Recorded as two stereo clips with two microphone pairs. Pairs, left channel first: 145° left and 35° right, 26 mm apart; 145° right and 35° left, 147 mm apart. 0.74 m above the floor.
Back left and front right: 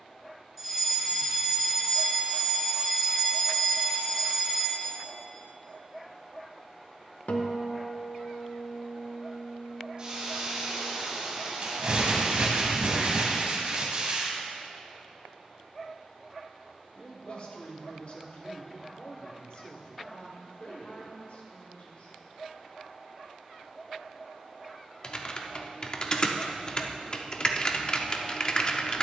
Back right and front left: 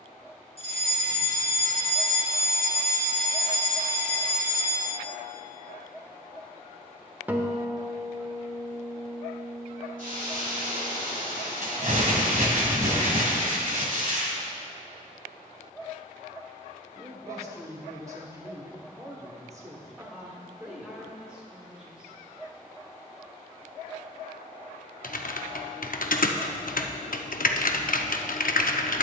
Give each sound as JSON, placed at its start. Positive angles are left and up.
{"t": 0.6, "sound": "a fire alarm", "azimuth_deg": 50, "distance_m": 2.5}
{"t": 7.3, "sound": "a guitar", "azimuth_deg": 115, "distance_m": 0.8}
{"t": 10.0, "sound": "a hiss", "azimuth_deg": 25, "distance_m": 4.0}
{"t": 11.6, "sound": "crumpling", "azimuth_deg": 10, "distance_m": 1.9}
{"t": 16.9, "sound": "a man speaking", "azimuth_deg": 105, "distance_m": 1.9}
{"t": 20.1, "sound": "a woman speaking", "azimuth_deg": 120, "distance_m": 3.0}
{"t": 25.0, "sound": "typing on a keyboard", "azimuth_deg": -160, "distance_m": 0.6}